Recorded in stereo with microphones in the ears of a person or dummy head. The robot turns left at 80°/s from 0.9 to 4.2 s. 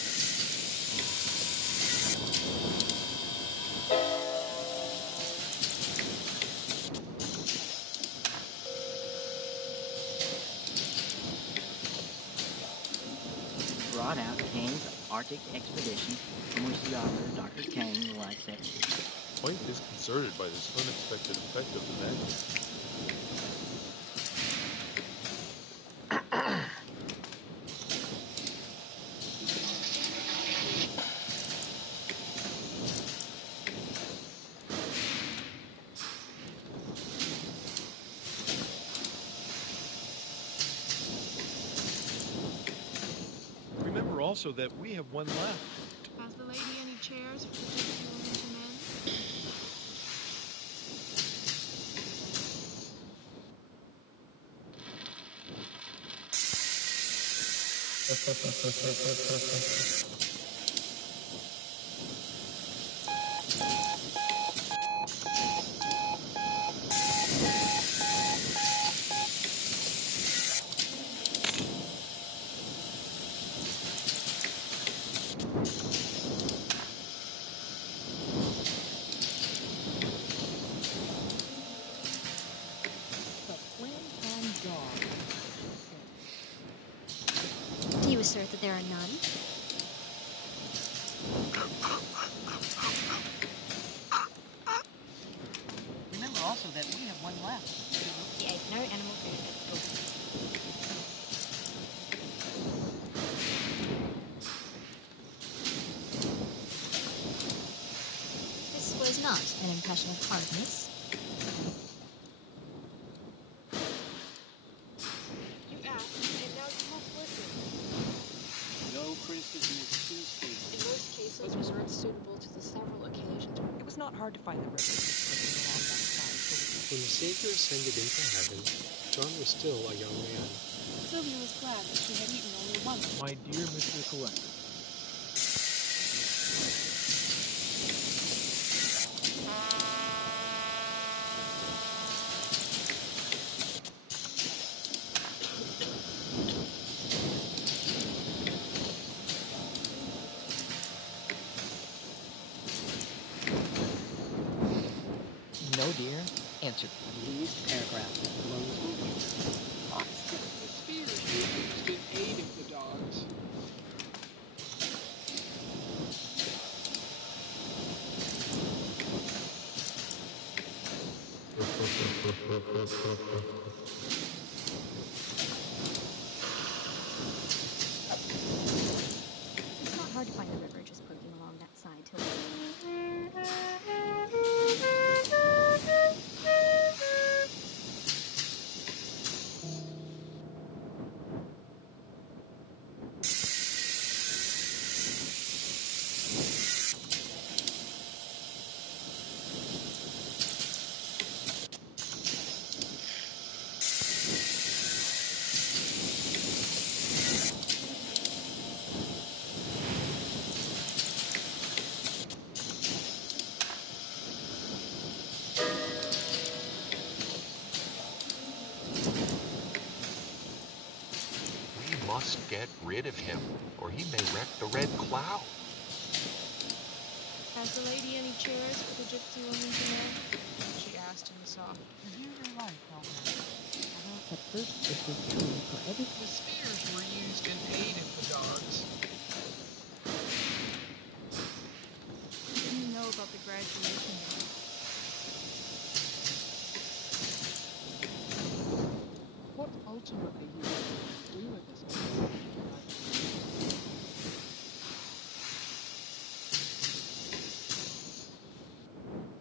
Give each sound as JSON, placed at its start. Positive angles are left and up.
{"t": 3.9, "sound": "a piano", "side_deg": 35}
{"t": 8.7, "sound": "a phone ringing", "side_deg": -10}
{"t": 13.8, "sound": "a man speaking", "side_deg": -5}
{"t": 17.6, "sound": "a splash", "side_deg": 45}
{"t": 19.4, "sound": "a man speaking", "side_deg": 30}
{"t": 22.6, "sound": "a finger snap", "side_deg": 45}
{"t": 26.1, "sound": "throat clearing", "side_deg": 0}
{"t": 29.4, "sound": "a toilet flushing", "side_deg": -50}
{"t": 31.0, "sound": "breaking glass", "side_deg": 15}
{"t": 43.8, "sound": "a man speaking", "side_deg": -40}
{"t": 46.2, "sound": "a woman speaking", "side_deg": -75}
{"t": 49.1, "sound": "breaking glass", "side_deg": -40}
{"t": 54.7, "sound": "crumpling", "side_deg": -5}
{"t": 58.1, "sound": "laughter", "side_deg": -60}
{"t": 63.1, "sound": "an alarm clock", "side_deg": -15}
{"t": 71.4, "sound": "a dropped coin", "side_deg": 0}
{"t": 83.5, "sound": "a woman speaking", "side_deg": 35}
{"t": 88.0, "sound": "a woman speaking", "side_deg": 65}
{"t": 91.5, "sound": "a dog barking", "side_deg": 65}
{"t": 96.1, "sound": "a man speaking", "side_deg": -15}
{"t": 98.4, "sound": "a woman speaking", "side_deg": 45}
{"t": 108.7, "sound": "a woman speaking", "side_deg": 85}
{"t": 115.7, "sound": "a woman speaking", "side_deg": 40}
{"t": 118.9, "sound": "a man speaking", "side_deg": 25}
{"t": 120.7, "sound": "a woman speaking", "side_deg": 80}
{"t": 123.8, "sound": "a woman speaking", "side_deg": 30}
{"t": 126.9, "sound": "a man speaking", "side_deg": -45}
{"t": 131.1, "sound": "a woman speaking", "side_deg": -35}
{"t": 133.1, "sound": "a man speaking", "side_deg": -10}
{"t": 139.5, "sound": "a trumpet", "side_deg": -40}
{"t": 145.4, "sound": "a cough", "side_deg": 85}
{"t": 155.6, "sound": "a man speaking", "side_deg": 25}
{"t": 157.1, "sound": "a woman speaking", "side_deg": -5}
{"t": 160.6, "sound": "a woman speaking", "side_deg": -35}
{"t": 171.6, "sound": "laughter", "side_deg": 75}
{"t": 176.4, "sound": "a drill", "side_deg": -70}
{"t": 178.1, "sound": "a whoosh", "side_deg": 70}
{"t": 179.8, "sound": "a woman speaking", "side_deg": 55}
{"t": 182.4, "sound": "a flute", "side_deg": 40}
{"t": 189.6, "sound": "a piano", "side_deg": -10}
{"t": 202.9, "sound": "tearing paper", "side_deg": -70}
{"t": 209.5, "sound": "a whoosh", "side_deg": -35}
{"t": 215.6, "sound": "a piano", "side_deg": 5}
{"t": 221.8, "sound": "a man speaking", "side_deg": 0}
{"t": 227.6, "sound": "a woman speaking", "side_deg": 85}
{"t": 232.0, "sound": "a woman speaking", "side_deg": 20}
{"t": 234.3, "sound": "a woman speaking", "side_deg": 10}
{"t": 236.2, "sound": "a woman speaking", "side_deg": -70}
{"t": 242.6, "sound": "a woman speaking", "side_deg": -50}
{"t": 249.6, "sound": "a woman speaking", "side_deg": 25}